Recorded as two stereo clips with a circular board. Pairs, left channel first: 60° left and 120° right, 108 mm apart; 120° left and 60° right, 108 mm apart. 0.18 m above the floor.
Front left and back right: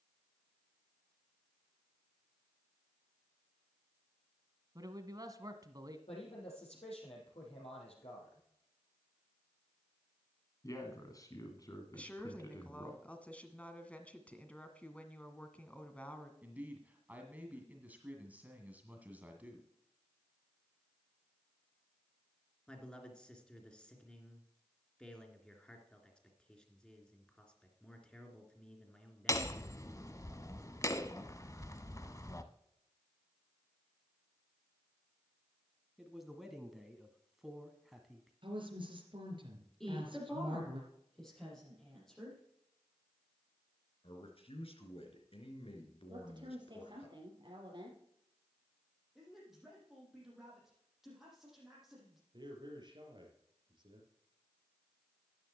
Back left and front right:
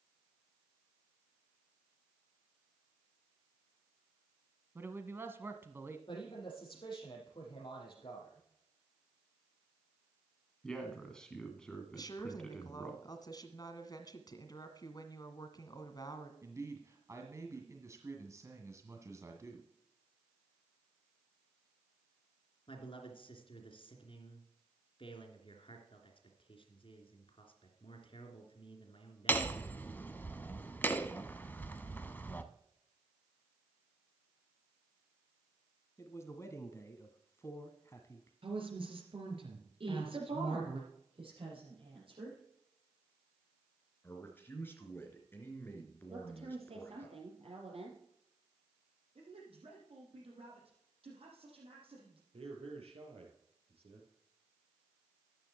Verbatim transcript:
But it would be less work to believe. But even the suspicion had put him on his guard. The address you observe is Surely, printed in Niccolo, rock. else I should not have ventured to interrupt you when you are working out of hours. Indeed, I may be indiscreet in saying as much as I do. My beloved sister, the sickening failing of your heartfelt expectations is, in prospect, more terrible to me than my own death. What? It was the wedding day of four happy people. How is Missus Thornton? Asked Margaret. His cousin answered. I refuse to wed any maid born in this part. Say something, at all events. Isn't it dreadful, Peter Rabbit, to have such an accident? They are very shy, he said.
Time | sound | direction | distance
4.8 | a man speaking | 110° right | 1.2 m
6.1 | a man speaking | 80° left | 5 m
10.6 | a man speaking | 40° left | 1.6 m
11.9 | a woman speaking | 130° left | 1.7 m
16.4 | a man speaking | 60° right | 1.8 m
22.7 | a man speaking | 140° left | 3 m
29.3 | hammering | 65° left | 0.8 m
36.0 | a man speaking | 155° left | 1.4 m
38.4 | a woman speaking | 85° right | 4 m
39.8 | a woman speaking | 25° right | 6.5 m
44.0 | a man speaking | 55° left | 3 m
46.1 | a woman speaking | 75° right | 4.5 m
49.1 | a man speaking | 35° right | 6.5 m
52.3 | a man speaking | 75° right | 3.5 m